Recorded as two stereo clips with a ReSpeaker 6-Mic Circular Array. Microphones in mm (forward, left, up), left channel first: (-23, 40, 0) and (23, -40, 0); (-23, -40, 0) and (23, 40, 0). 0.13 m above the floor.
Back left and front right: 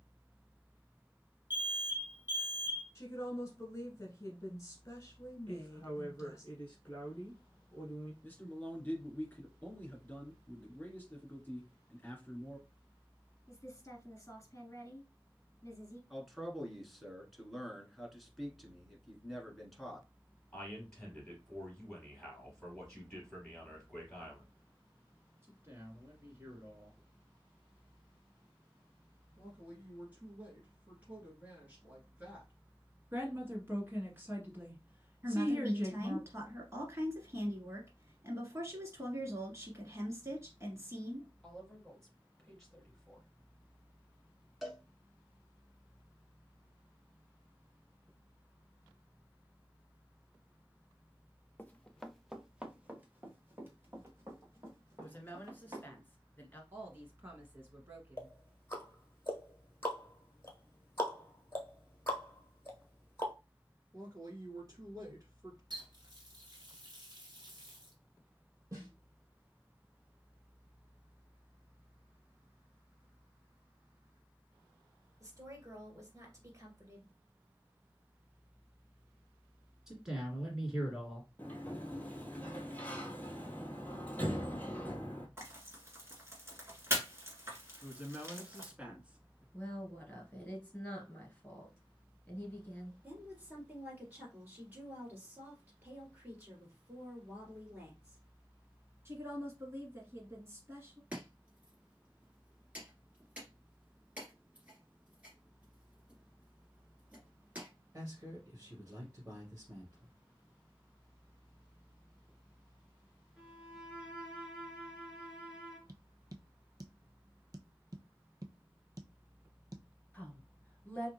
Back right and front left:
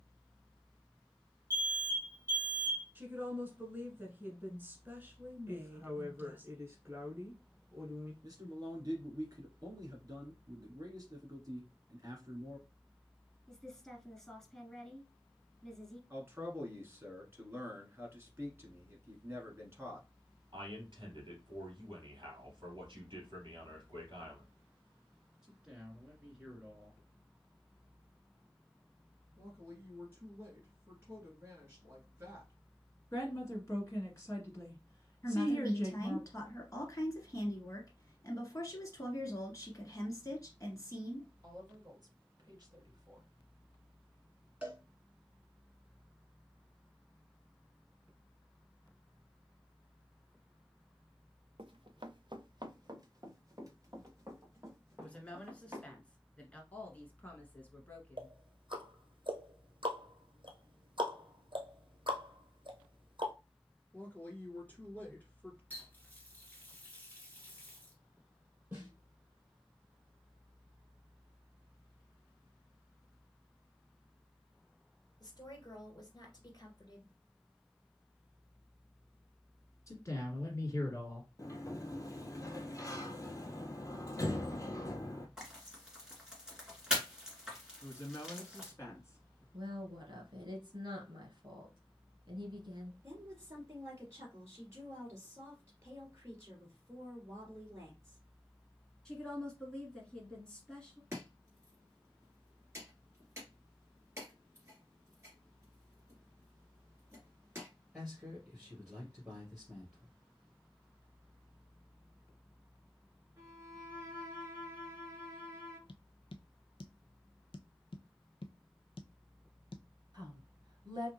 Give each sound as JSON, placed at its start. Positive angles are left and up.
{"t": 1.5, "sound": "an alarm", "azimuth_deg": 5, "distance_m": 2.5}
{"t": 3.0, "sound": "a woman speaking", "azimuth_deg": 110, "distance_m": 1.2}
{"t": 5.5, "sound": "a woman speaking", "azimuth_deg": 85, "distance_m": 1.2}
{"t": 8.2, "sound": "a man speaking", "azimuth_deg": 55, "distance_m": 2.0}
{"t": 13.5, "sound": "a woman speaking", "azimuth_deg": 160, "distance_m": 1.4}
{"t": 16.1, "sound": "a man speaking", "azimuth_deg": 30, "distance_m": 1.2}
{"t": 20.5, "sound": "a man speaking", "azimuth_deg": 35, "distance_m": 3.0}
{"t": 25.4, "sound": "a man speaking", "azimuth_deg": -20, "distance_m": 2.0}
{"t": 29.4, "sound": "a woman speaking", "azimuth_deg": 5, "distance_m": 1.7}
{"t": 33.1, "sound": "a woman speaking", "azimuth_deg": -100, "distance_m": 1.6}
{"t": 35.2, "sound": "a woman speaking", "azimuth_deg": -95, "distance_m": 1.6}
{"t": 41.4, "sound": "a woman speaking", "azimuth_deg": 40, "distance_m": 2.5}
{"t": 44.6, "sound": "a cowbell", "azimuth_deg": 20, "distance_m": 1.3}
{"t": 51.6, "sound": "running footsteps", "azimuth_deg": 55, "distance_m": 0.5}
{"t": 55.0, "sound": "a woman speaking", "azimuth_deg": 175, "distance_m": 1.2}
{"t": 56.7, "sound": "a woman speaking", "azimuth_deg": -75, "distance_m": 1.2}
{"t": 58.2, "sound": "ticking", "azimuth_deg": 60, "distance_m": 1.1}
{"t": 63.9, "sound": "a woman speaking", "azimuth_deg": -60, "distance_m": 1.8}
{"t": 65.7, "sound": "a running tap", "azimuth_deg": -55, "distance_m": 1.5}
{"t": 68.7, "sound": "a snare drum", "azimuth_deg": -5, "distance_m": 2.0}
{"t": 75.2, "sound": "a woman speaking", "azimuth_deg": -100, "distance_m": 2.0}
{"t": 79.9, "sound": "a man speaking", "azimuth_deg": -140, "distance_m": 2.0}
{"t": 81.4, "sound": "a sliding door", "azimuth_deg": -170, "distance_m": 0.8}
{"t": 85.4, "sound": "frying", "azimuth_deg": -20, "distance_m": 1.7}
{"t": 87.8, "sound": "a woman speaking", "azimuth_deg": -125, "distance_m": 1.2}
{"t": 89.5, "sound": "a woman speaking", "azimuth_deg": 50, "distance_m": 2.0}
{"t": 93.0, "sound": "a woman speaking", "azimuth_deg": 5, "distance_m": 3.0}
{"t": 99.0, "sound": "a woman speaking", "azimuth_deg": -50, "distance_m": 1.7}
{"t": 101.1, "sound": "chopping", "azimuth_deg": 10, "distance_m": 2.5}
{"t": 107.9, "sound": "a man speaking", "azimuth_deg": -10, "distance_m": 2.5}
{"t": 113.4, "sound": "a violin", "azimuth_deg": 15, "distance_m": 1.7}
{"t": 115.9, "sound": "tapping", "azimuth_deg": -105, "distance_m": 0.6}
{"t": 120.1, "sound": "a woman speaking", "azimuth_deg": 50, "distance_m": 1.6}